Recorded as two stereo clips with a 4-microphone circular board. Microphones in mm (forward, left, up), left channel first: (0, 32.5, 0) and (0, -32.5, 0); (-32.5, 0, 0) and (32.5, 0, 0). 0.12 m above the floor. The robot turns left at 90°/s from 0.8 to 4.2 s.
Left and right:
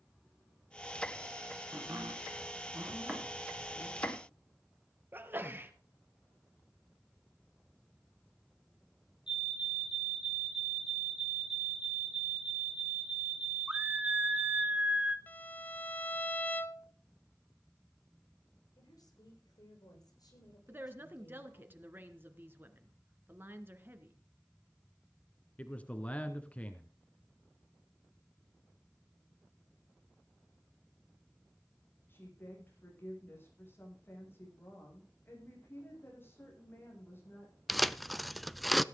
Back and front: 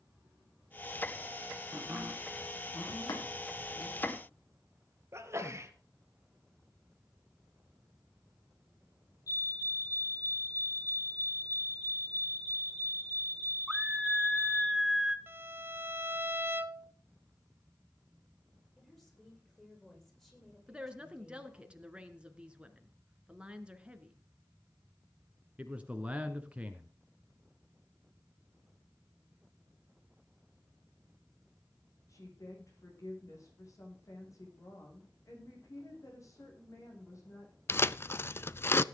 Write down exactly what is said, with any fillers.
But there is nothing delicate in the reins of these women. The lines are heavy. It was the land of Canaan. She begged forgiveness for some fancied wrong and repeated that a certain man was not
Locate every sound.
1.7 s chopping: 30° right, 5 m; by 4.2 s 110° left, 5 m
5.1 s a sneeze: 40° right, 2.5 m
9.3 s a fire alarm: 165° right, 4 m
13.7 s a scream: 70° right, 1.3 m
15.3 s a violin: 40° left, 0.9 m
18.8 s a woman speaking: 100° left, 9 m
20.7 s a woman speaking: 60° right, 1.9 m
25.6 s a man speaking: 45° left, 1.3 m
32.1 s a woman speaking: 145° left, 8 m
37.7 s tearing paper: 175° left, 0.5 m